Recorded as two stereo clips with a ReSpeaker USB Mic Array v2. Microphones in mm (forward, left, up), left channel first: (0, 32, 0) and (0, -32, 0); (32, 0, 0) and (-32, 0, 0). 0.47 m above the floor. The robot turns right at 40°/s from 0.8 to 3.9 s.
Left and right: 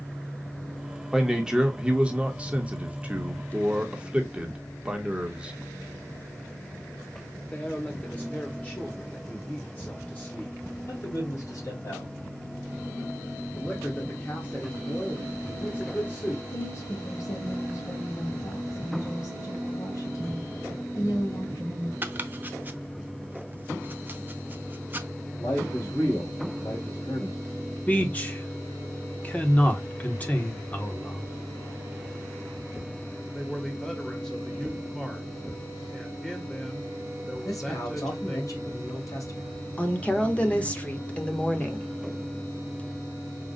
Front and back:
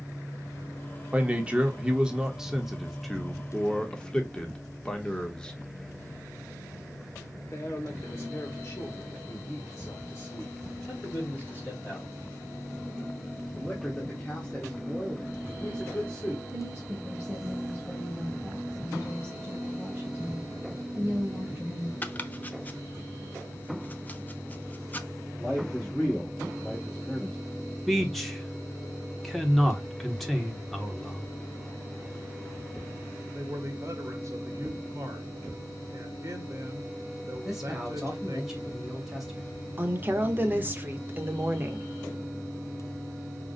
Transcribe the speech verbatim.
By nature he was not sensitive to or afflicted by nerves. Fair like the snare of the children that repeats itself to sleep. Have the goodness to step out. The liquor that the calf said is boiling makes a good soup. These people said no one's working on the facts and those that take Washington and no after him. Life is real. Life is earnest. Beach cannot contain our love. They were the utterance of the human heart, and in them there was this vow is often mentioned in the Old Testament. On Carondelet Street in the morning,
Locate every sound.
1.1 s a man speaking: 165° right, 1.2 m; by 5.5 s 50° right, 1.2 m
7.5 s a man speaking: 35° left, 1.0 m
10.9 s a man speaking: 60° left, 3.5 m
13.6 s a man speaking: 60° left, 1.5 m
16.5 s a woman speaking: 105° left, 2.5 m
22.0 s chopping: 45° right, 0.6 m
25.4 s a man speaking: 85° left, 3 m
27.9 s a man speaking: 80° left, 1.1 m
33.3 s a man speaking: 170° left, 1.7 m
37.5 s a man speaking: 95° left, 2 m
39.8 s a woman speaking: 145° left, 1.2 m